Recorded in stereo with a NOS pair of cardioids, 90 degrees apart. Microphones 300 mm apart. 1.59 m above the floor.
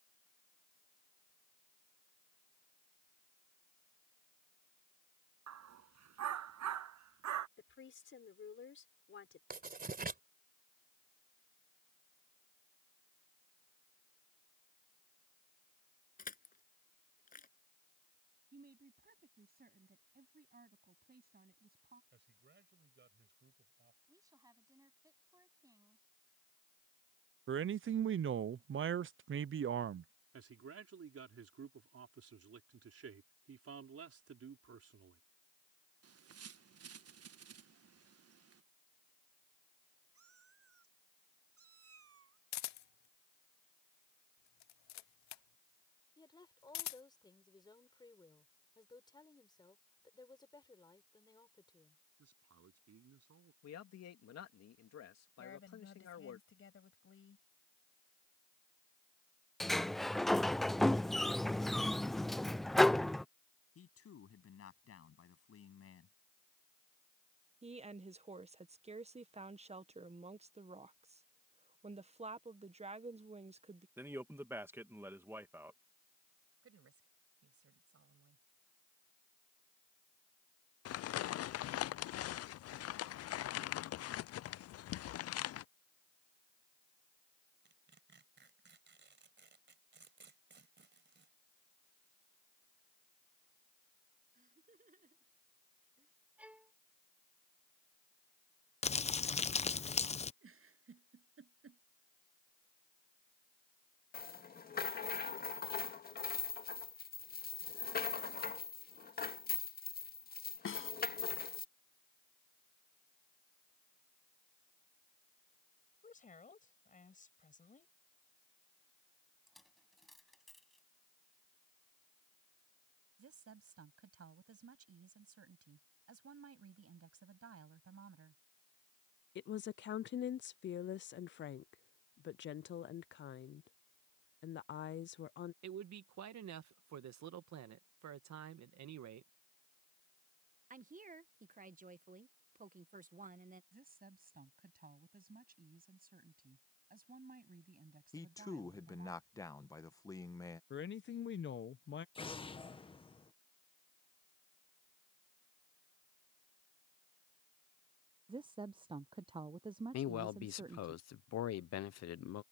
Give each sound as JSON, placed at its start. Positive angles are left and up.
{"t": 5.5, "sound": "a dog barking", "azimuth_deg": -65}
{"t": 7.6, "sound": "a woman speaking", "azimuth_deg": 40}
{"t": 9.5, "sound": "writing", "azimuth_deg": -30}
{"t": 16.2, "sound": "crushing", "azimuth_deg": 30}
{"t": 18.5, "sound": "a woman speaking", "azimuth_deg": -30}
{"t": 22.1, "sound": "a man speaking", "azimuth_deg": -35}
{"t": 24.1, "sound": "a woman speaking", "azimuth_deg": -10}
{"t": 27.5, "sound": "a man speaking", "azimuth_deg": -45}
{"t": 30.3, "sound": "a man speaking", "azimuth_deg": -50}
{"t": 36.0, "sound": "a bird", "azimuth_deg": -55}
{"t": 40.1, "sound": "a cat meowing", "azimuth_deg": -50}
{"t": 42.5, "sound": "a camera shutter", "azimuth_deg": 65}
{"t": 46.2, "sound": "a woman speaking", "azimuth_deg": 15}
{"t": 52.2, "sound": "a man speaking", "azimuth_deg": -55}
{"t": 53.6, "sound": "a man speaking", "azimuth_deg": 60}
{"t": 55.4, "sound": "a woman speaking", "azimuth_deg": 45}
{"t": 59.6, "sound": "a sliding door", "azimuth_deg": 0}
{"t": 63.8, "sound": "a man speaking", "azimuth_deg": 50}
{"t": 67.6, "sound": "a woman speaking", "azimuth_deg": -20}
{"t": 74.0, "sound": "a man speaking", "azimuth_deg": -10}
{"t": 76.6, "sound": "a woman speaking", "azimuth_deg": -50}
{"t": 80.8, "sound": "crumpling", "azimuth_deg": 55}
{"t": 87.7, "sound": "tearing paper", "azimuth_deg": -40}
{"t": 94.3, "sound": "laughter", "azimuth_deg": -25}
{"t": 96.4, "sound": "a violin", "azimuth_deg": -5}
{"t": 98.8, "sound": "crumpling", "azimuth_deg": 20}
{"t": 100.4, "sound": "a giggle", "azimuth_deg": -45}
{"t": 104.1, "sound": "a rattle", "azimuth_deg": 30}
{"t": 110.7, "sound": "a snare drum", "azimuth_deg": 45}
{"t": 116.0, "sound": "a woman speaking", "azimuth_deg": 25}
{"t": 119.5, "sound": "a dropped coin", "azimuth_deg": 0}
{"t": 123.2, "sound": "a woman speaking", "azimuth_deg": -50}
{"t": 129.3, "sound": "a woman speaking", "azimuth_deg": 40}
{"t": 135.6, "sound": "a man speaking", "azimuth_deg": -65}
{"t": 140.7, "sound": "a woman speaking", "azimuth_deg": -25}
{"t": 143.7, "sound": "a woman speaking", "azimuth_deg": -30}
{"t": 148.1, "sound": "a man speaking", "azimuth_deg": 10}
{"t": 150.7, "sound": "a man speaking", "azimuth_deg": 40}
{"t": 152.2, "sound": "an explosion", "azimuth_deg": 15}
{"t": 158.3, "sound": "a woman speaking", "azimuth_deg": -15}
{"t": 159.9, "sound": "a man speaking", "azimuth_deg": 60}